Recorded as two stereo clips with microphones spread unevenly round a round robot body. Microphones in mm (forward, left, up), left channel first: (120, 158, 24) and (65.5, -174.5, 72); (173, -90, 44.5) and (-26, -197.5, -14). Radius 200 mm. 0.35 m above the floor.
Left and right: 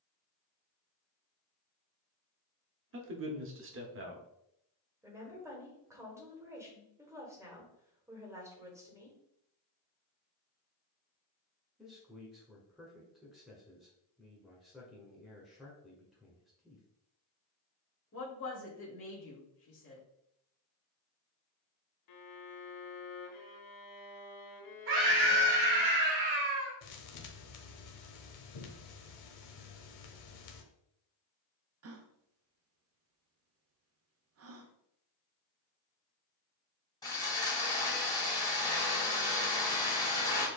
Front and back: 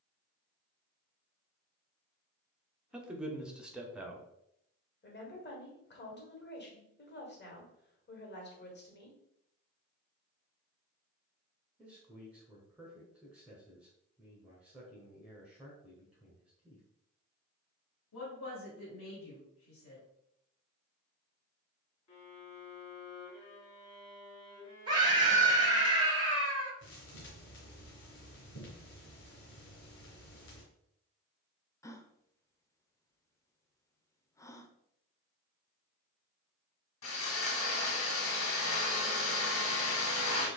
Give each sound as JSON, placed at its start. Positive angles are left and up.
{"t": 2.9, "sound": "a man speaking", "azimuth_deg": -105, "distance_m": 0.8}
{"t": 5.0, "sound": "a woman speaking", "azimuth_deg": -10, "distance_m": 1.7}
{"t": 11.8, "sound": "a man speaking", "azimuth_deg": 155, "distance_m": 1.0}
{"t": 18.1, "sound": "a woman speaking", "azimuth_deg": 50, "distance_m": 1.4}
{"t": 22.1, "sound": "a violin", "azimuth_deg": 60, "distance_m": 1.0}
{"t": 24.9, "sound": "a scream", "azimuth_deg": -95, "distance_m": 2.5}
{"t": 26.8, "sound": "a thud", "azimuth_deg": 80, "distance_m": 0.9}
{"t": 31.8, "sound": "a gasp", "azimuth_deg": -60, "distance_m": 0.6}
{"t": 37.0, "sound": "sawing", "azimuth_deg": 10, "distance_m": 1.9}